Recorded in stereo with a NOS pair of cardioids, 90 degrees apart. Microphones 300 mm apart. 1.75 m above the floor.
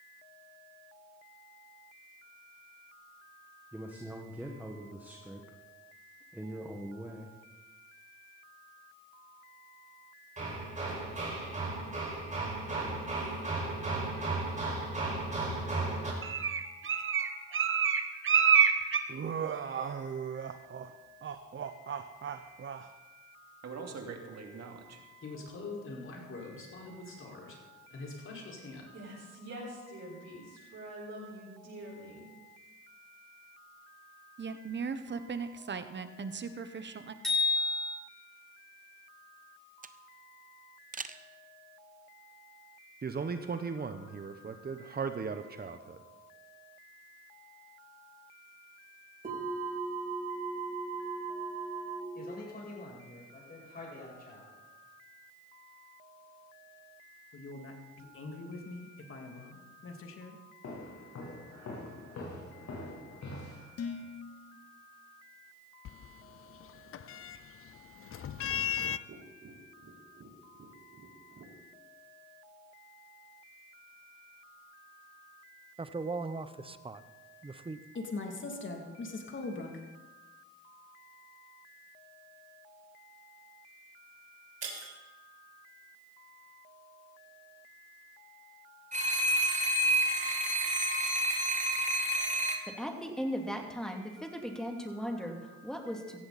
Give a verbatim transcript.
You must now get out of the scrape in your own way. I would also gratefully acknowledge. He was clothed in a black robe spotted with stars, and his flesh was tan. Yes, yes, dear beast, for I love you dearly. Yet mere flippant excitement and superficial... He is only twenty-one, he reflected, hardly out of childhood. He is only twenty-one, he reflected, hardly out of childhood. Well, you will not be angry with me if I am wrong, Master Sheriff? After walling off this spot, the fleet... It's my sister, Missus Colebrook. But at the end of that time, the fiddler began to wonder what was to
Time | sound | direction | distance
3.7 | a man speaking | 5° right | 1.8 m
10.4 | hammering | 25° right | 6 m
16.2 | a bird | 40° right | 1.4 m
19.1 | laughter | 40° right | 0.9 m
23.6 | a man speaking | 60° right | 3 m
25.2 | a man speaking | 45° left | 5 m
28.9 | a woman speaking | 55° right | 9 m
34.4 | a woman speaking | 35° right | 1.3 m
37.2 | a bicycle bell | straight ahead | 7 m
39.8 | a camera shutter | 25° right | 0.9 m
43.0 | a man speaking | 30° right | 1.1 m
49.2 | a bell | 30° right | 8.5 m
52.1 | a man speaking | 30° left | 8.5 m
57.3 | a man speaking | 45° left | 3 m
60.6 | footsteps | 65° left | 6.5 m
63.8 | dishes clattering | 55° left | 2 m
65.8 | a sliding door | 45° left | 0.7 m
69.1 | tapping | 45° right | 6.5 m
75.8 | a man speaking | 20° right | 1.0 m
78.0 | a woman speaking | 40° left | 3 m
84.6 | breaking glass | 60° right | 3.5 m
88.9 | a phone ringing | 25° right | 2.5 m
92.7 | a woman speaking | straight ahead | 3 m